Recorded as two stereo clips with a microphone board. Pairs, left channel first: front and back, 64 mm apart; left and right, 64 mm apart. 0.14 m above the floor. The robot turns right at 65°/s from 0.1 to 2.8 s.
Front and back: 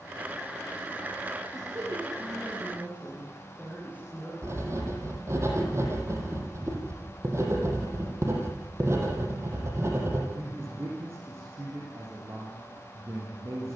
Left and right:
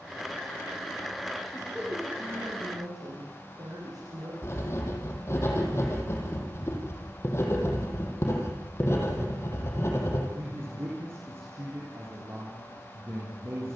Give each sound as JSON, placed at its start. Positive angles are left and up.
{"t": 1.5, "sound": "a woman speaking", "azimuth_deg": 165, "distance_m": 8.5}
{"t": 4.4, "sound": "writing", "azimuth_deg": 135, "distance_m": 5.5}
{"t": 10.3, "sound": "a man speaking", "azimuth_deg": -135, "distance_m": 6.5}